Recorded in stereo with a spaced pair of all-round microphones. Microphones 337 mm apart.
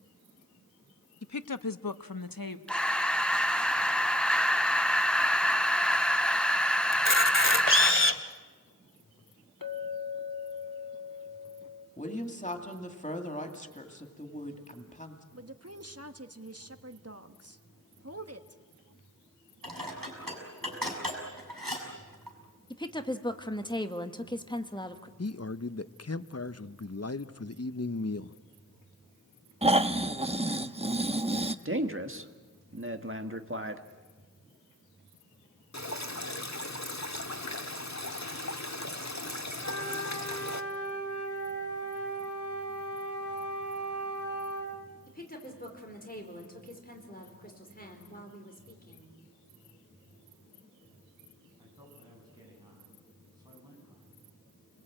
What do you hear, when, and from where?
1.2 s a woman speaking: 50° left (ahead or behind), 0.6 m; by 2.6 s 80° left, 1.3 m
2.7 s breathing: 5° left (ahead or behind), 0.7 m
6.9 s a camera shutter: 35° left (ahead or behind), 1.5 m
9.6 s a clink: 75° left (ahead or behind), 1.5 m
12.0 s a woman speaking: 20° left (ahead or behind), 2.5 m
15.3 s a woman speaking: 45° right (ahead or behind), 1.3 m
19.6 s dishes clattering: 90° right, 6 m
22.7 s a woman speaking: 15° left (ahead or behind), 1.4 m
25.2 s a man speaking: 45° left (ahead or behind), 0.7 m
29.6 s snoring: 20° right (ahead or behind), 0.8 m
31.6 s a man speaking: 35° right (ahead or behind), 1.6 m
35.7 s dripping: 55° left (ahead or behind), 1.4 m
39.6 s a flute: 55° left (ahead or behind), 3.5 m
45.1 s a woman speaking: 25° left (ahead or behind), 4.5 m
51.6 s a man speaking: 10° right (ahead or behind), 9.5 m